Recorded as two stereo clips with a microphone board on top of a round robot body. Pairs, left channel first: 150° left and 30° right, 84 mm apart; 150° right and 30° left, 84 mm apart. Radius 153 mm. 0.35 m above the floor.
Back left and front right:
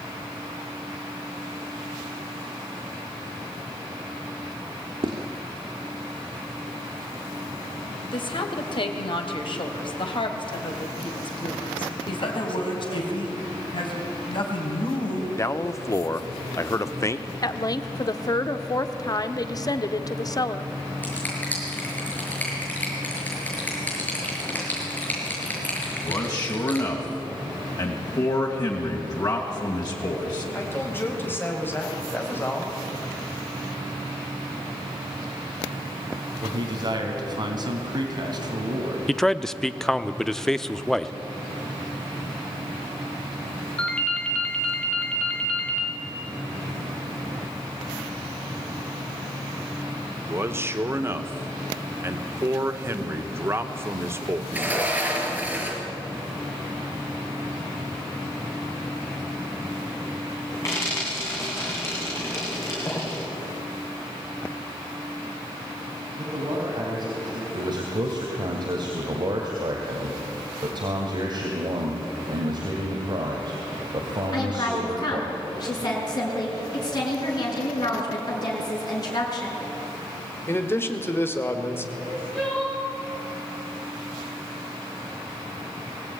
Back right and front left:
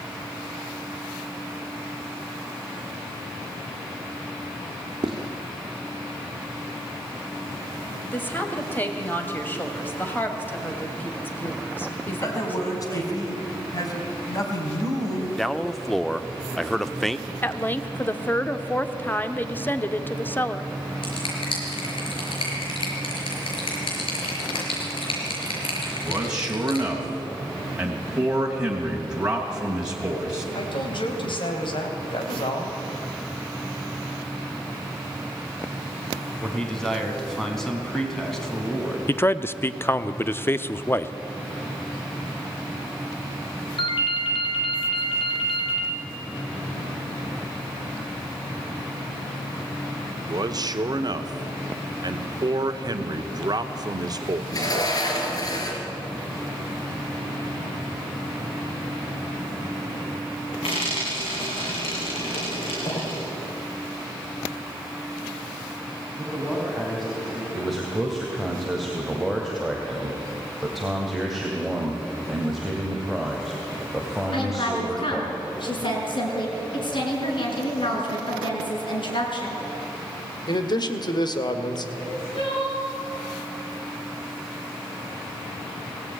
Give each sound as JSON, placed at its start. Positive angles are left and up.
{"t": 5.0, "sound": "footsteps", "azimuth_deg": -10, "distance_m": 2.5}
{"t": 8.1, "sound": "a woman speaking", "azimuth_deg": 145, "distance_m": 3.0}
{"t": 12.1, "sound": "a man speaking", "azimuth_deg": 165, "distance_m": 4.0}
{"t": 15.4, "sound": "a man speaking", "azimuth_deg": 125, "distance_m": 1.1}
{"t": 17.4, "sound": "a woman speaking", "azimuth_deg": 150, "distance_m": 1.3}
{"t": 21.0, "sound": "a finger snap", "azimuth_deg": -140, "distance_m": 6.5}
{"t": 25.9, "sound": "a man speaking", "azimuth_deg": 110, "distance_m": 3.0}
{"t": 30.6, "sound": "a woman speaking", "azimuth_deg": -150, "distance_m": 3.5}
{"t": 36.4, "sound": "a man speaking", "azimuth_deg": -65, "distance_m": 3.5}
{"t": 39.1, "sound": "a man speaking", "azimuth_deg": -135, "distance_m": 0.9}
{"t": 43.8, "sound": "a ringtone", "azimuth_deg": -135, "distance_m": 2.5}
{"t": 50.1, "sound": "a man speaking", "azimuth_deg": 20, "distance_m": 1.8}
{"t": 54.5, "sound": "a sliding door", "azimuth_deg": -105, "distance_m": 3.0}
{"t": 60.6, "sound": "frying", "azimuth_deg": -155, "distance_m": 8.5}
{"t": 66.2, "sound": "a man speaking", "azimuth_deg": -65, "distance_m": 4.5}
{"t": 67.5, "sound": "a man speaking", "azimuth_deg": -60, "distance_m": 3.0}
{"t": 74.3, "sound": "a woman speaking", "azimuth_deg": -170, "distance_m": 6.5}
{"t": 80.5, "sound": "a man speaking", "azimuth_deg": -155, "distance_m": 2.0}
{"t": 82.0, "sound": "crying", "azimuth_deg": -130, "distance_m": 9.0}